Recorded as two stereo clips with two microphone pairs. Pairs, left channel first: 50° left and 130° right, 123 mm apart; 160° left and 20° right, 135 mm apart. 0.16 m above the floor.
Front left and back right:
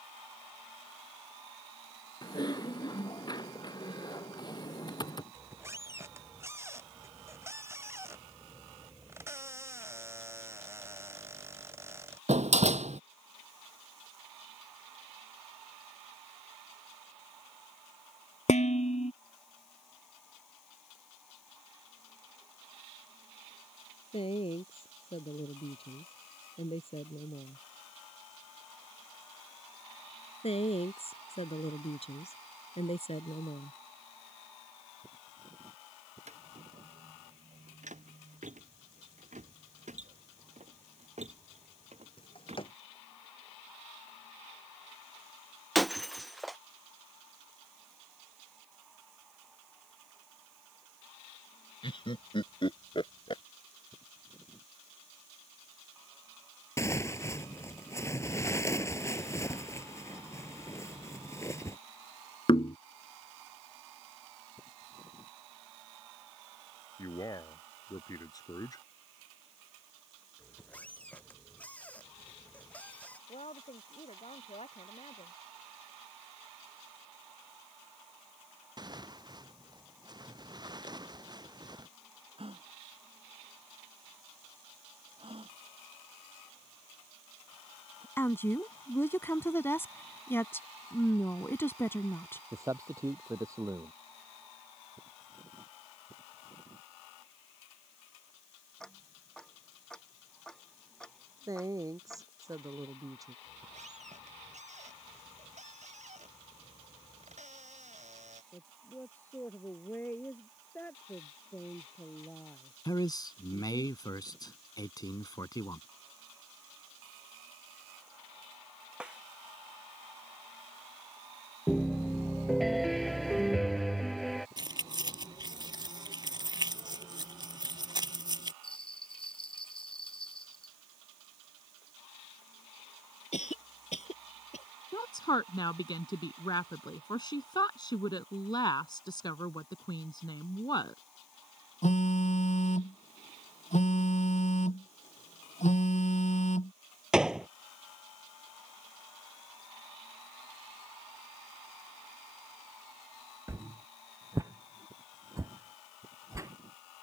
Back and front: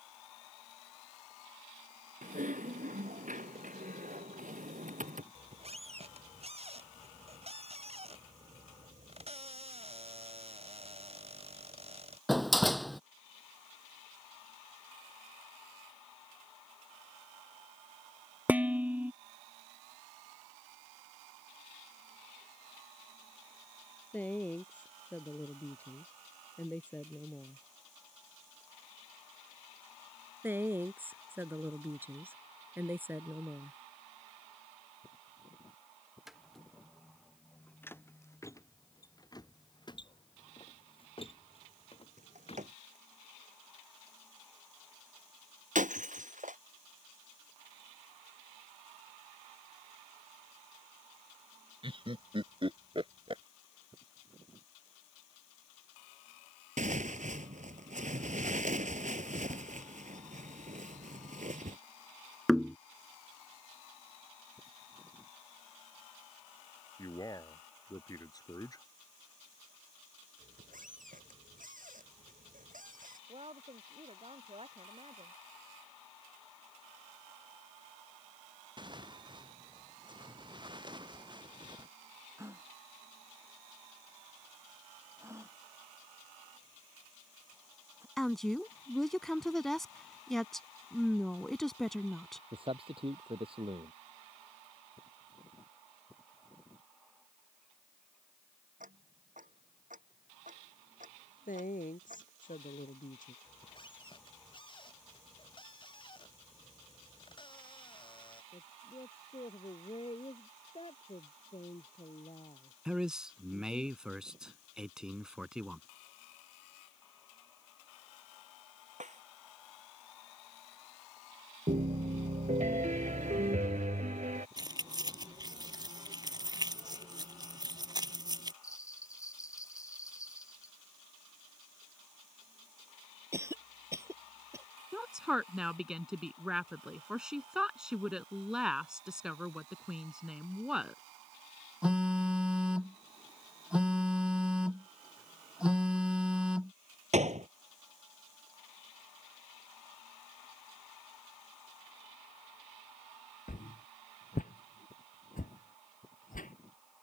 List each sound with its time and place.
2.2 s typing on a keyboard: 5° right
5.3 s a squeak: 60° right
12.3 s a door slam: 110° right
18.5 s dishes clattering: 55° left
24.1 s a woman speaking: 80° left
30.4 s a woman speaking: 50° left
36.3 s footsteps: 110° right; by 42.8 s 160° right
42.2 s a drawer: 5° left
45.8 s breaking glass: 40° right
51.8 s laughter: 15° left
56.8 s tearing paper: 15° right
62.5 s knocking: 70° left
67.0 s a man speaking: 100° left
70.4 s a squeak: 30° right
73.3 s a woman speaking: 20° left
78.8 s tearing paper: 75° right
82.4 s a gasp: 90° right
88.2 s a woman speaking: 75° left
92.5 s a man speaking: 70° right
98.8 s ticking: 35° right
101.5 s a woman speaking: 165° left
103.5 s a squeak: 150° right
108.5 s a woman speaking: 120° left
112.8 s a man speaking: 60° left
119.0 s a snare drum: 50° right
121.7 s a piano: 40° right
124.6 s keys jangling: 80° right
128.6 s a bell: 90° left
133.3 s a cough: 45° left
134.9 s a woman speaking: 60° left
141.8 s a phone buzzing: 60° left
147.1 s a gunshot: 50° right
153.5 s a whoosh: 165° left